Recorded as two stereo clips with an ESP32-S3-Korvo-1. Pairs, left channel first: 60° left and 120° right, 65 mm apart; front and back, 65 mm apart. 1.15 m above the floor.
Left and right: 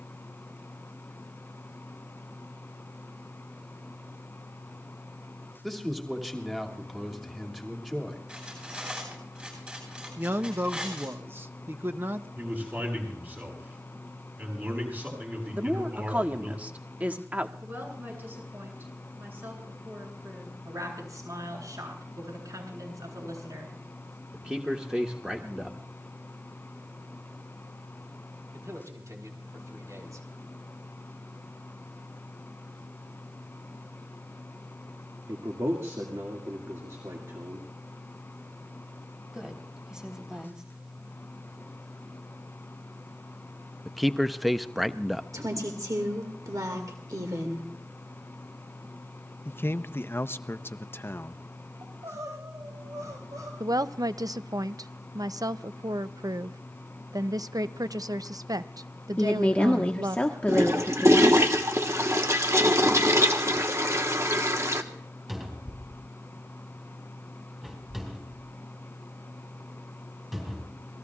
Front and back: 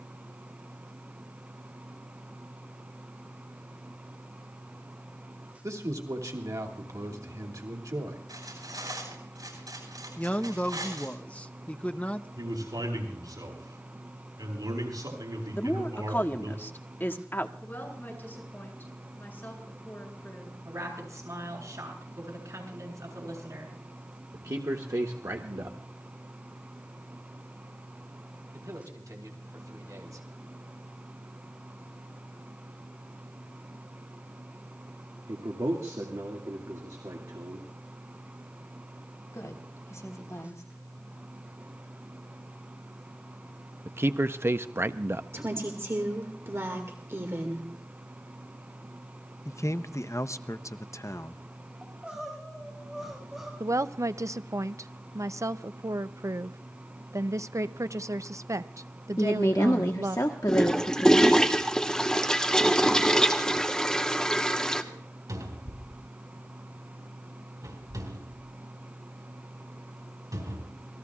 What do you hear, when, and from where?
5.6 s a man speaking: 150° left, 2.5 m
8.3 s cutlery clinking: 165° left, 9.5 m
10.2 s a man speaking: 70° right, 0.8 m
12.4 s a man speaking: straight behind, 9.5 m
15.5 s a woman speaking: 55° right, 1.3 m
17.6 s a woman speaking: 60° right, 7.5 m
20.6 s a woman speaking: 145° right, 8 m
24.3 s a man speaking: 165° left, 1.5 m
28.5 s a man speaking: 150° right, 4 m
35.3 s a man speaking: 155° right, 2 m
39.3 s a woman speaking: 40° right, 4 m
43.9 s a man speaking: 150° left, 0.7 m
45.3 s a woman speaking: 135° right, 2.0 m
49.5 s a man speaking: 20° left, 0.6 m
51.8 s crying: 95° right, 6 m
53.6 s a woman speaking: 140° right, 0.6 m
59.2 s a woman speaking: straight ahead, 1.2 m
60.5 s a toilet flushing: 80° right, 1.3 m
65.3 s a cupboard door: 155° left, 5 m